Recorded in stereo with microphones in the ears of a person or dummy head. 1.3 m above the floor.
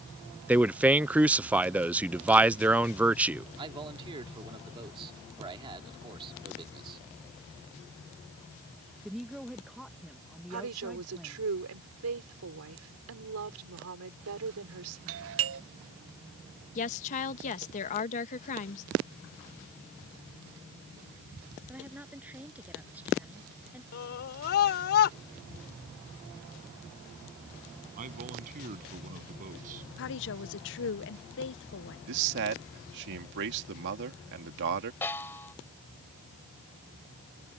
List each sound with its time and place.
0.5 s a man speaking: 5° right (ahead or behind)
3.6 s a man speaking: 30° right (ahead or behind)
9.0 s a woman speaking: centre (ahead or behind)
10.5 s a woman speaking: 85° right
15.1 s a doorbell: 70° right (ahead or behind)
16.8 s a woman speaking: 45° left (ahead or behind)
21.7 s a woman speaking: 10° right (ahead or behind)
23.9 s a scream: 55° left (ahead or behind)
28.0 s a man speaking: 45° right (ahead or behind)
30.0 s a woman speaking: 65° left (ahead or behind)
32.1 s a man speaking: 70° right (ahead or behind)
35.0 s a snare drum: 10° left (ahead or behind)